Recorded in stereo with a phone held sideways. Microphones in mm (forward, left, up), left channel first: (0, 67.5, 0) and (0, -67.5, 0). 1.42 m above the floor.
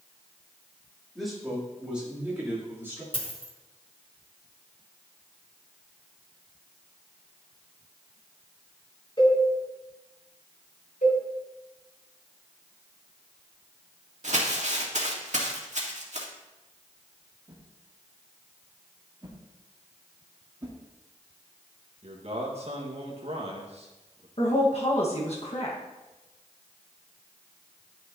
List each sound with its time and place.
1.1 s a man speaking: centre (ahead or behind), 3 m; by 3.0 s 20° right (ahead or behind), 3.5 m
3.1 s a dropped coin: 40° left (ahead or behind), 1.6 m
9.2 s a cowbell: 35° left (ahead or behind), 4 m
11.0 s a cowbell: 70° left (ahead or behind), 4 m
14.2 s crumpling: 60° right (ahead or behind), 1.6 m
17.5 s a whoosh: 30° right (ahead or behind), 1.4 m
22.0 s a man speaking: 50° right (ahead or behind), 1.7 m
24.4 s a woman speaking: 50° left (ahead or behind), 1.7 m